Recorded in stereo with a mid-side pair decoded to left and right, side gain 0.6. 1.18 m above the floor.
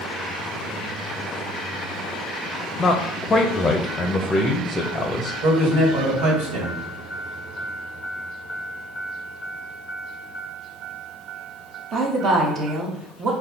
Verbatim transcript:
Not quite right, I'm afraid, said Alice. Broke his neck like a pipe stem. By the by, Dale, what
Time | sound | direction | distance
2.8 | a man speaking | 25° left | 0.6 m
5.4 | a man speaking | 65° right | 1.9 m
11.9 | a woman speaking | 45° right | 1.1 m